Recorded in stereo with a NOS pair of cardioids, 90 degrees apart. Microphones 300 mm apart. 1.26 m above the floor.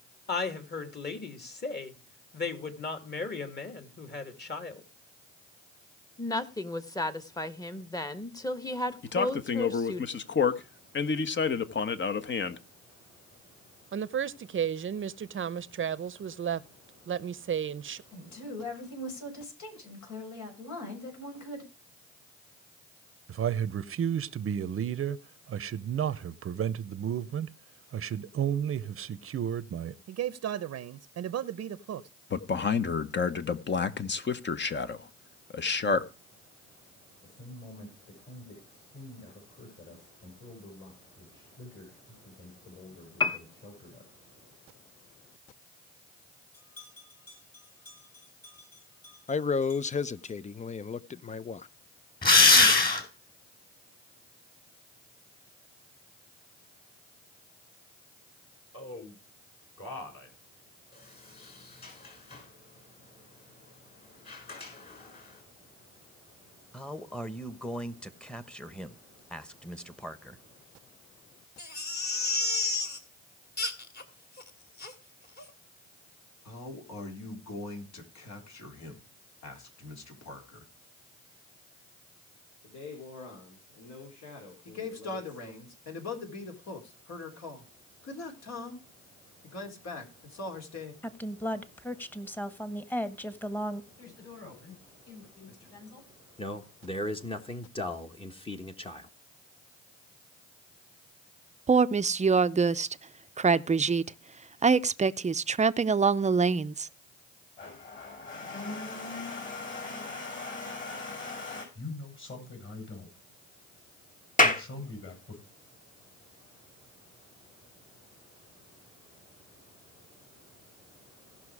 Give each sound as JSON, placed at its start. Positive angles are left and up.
{"t": 0.3, "sound": "a woman speaking", "azimuth_deg": 35, "distance_m": 3.0}
{"t": 6.2, "sound": "a woman speaking", "azimuth_deg": 10, "distance_m": 1.3}
{"t": 9.0, "sound": "a man speaking", "azimuth_deg": 40, "distance_m": 1.2}
{"t": 13.9, "sound": "a woman speaking", "azimuth_deg": -40, "distance_m": 0.8}
{"t": 18.1, "sound": "a woman speaking", "azimuth_deg": 70, "distance_m": 6.0}
{"t": 23.3, "sound": "a man speaking", "azimuth_deg": -50, "distance_m": 0.8}
{"t": 30.1, "sound": "a man speaking", "azimuth_deg": -60, "distance_m": 0.8}
{"t": 32.3, "sound": "a man speaking", "azimuth_deg": 35, "distance_m": 1.3}
{"t": 37.2, "sound": "a man speaking", "azimuth_deg": 40, "distance_m": 5.5}
{"t": 43.2, "sound": "a piano", "azimuth_deg": 15, "distance_m": 0.9}
{"t": 46.5, "sound": "a bell", "azimuth_deg": 50, "distance_m": 8.5}
{"t": 49.3, "sound": "a man speaking", "azimuth_deg": 25, "distance_m": 0.6}
{"t": 52.2, "sound": "a drill", "azimuth_deg": 30, "distance_m": 4.5}
{"t": 58.7, "sound": "a man speaking", "azimuth_deg": 50, "distance_m": 6.0}
{"t": 60.9, "sound": "a sliding door", "azimuth_deg": 30, "distance_m": 6.0}
{"t": 66.7, "sound": "a man speaking", "azimuth_deg": 5, "distance_m": 1.2}
{"t": 71.6, "sound": "a baby crying", "azimuth_deg": 35, "distance_m": 2.0}
{"t": 76.5, "sound": "a man speaking", "azimuth_deg": 65, "distance_m": 4.0}
{"t": 82.6, "sound": "a man speaking", "azimuth_deg": 65, "distance_m": 3.5}
{"t": 84.7, "sound": "a man speaking", "azimuth_deg": 60, "distance_m": 3.5}
{"t": 91.0, "sound": "a woman speaking", "azimuth_deg": 5, "distance_m": 1.4}
{"t": 94.0, "sound": "a woman speaking", "azimuth_deg": 50, "distance_m": 9.5}
{"t": 96.4, "sound": "a man speaking", "azimuth_deg": 15, "distance_m": 1.2}
{"t": 101.7, "sound": "a woman speaking", "azimuth_deg": -25, "distance_m": 0.7}
{"t": 107.6, "sound": "a blender", "azimuth_deg": 40, "distance_m": 7.0}
{"t": 111.8, "sound": "a man speaking", "azimuth_deg": 40, "distance_m": 8.5}
{"t": 114.4, "sound": "a clap", "azimuth_deg": 25, "distance_m": 1.5}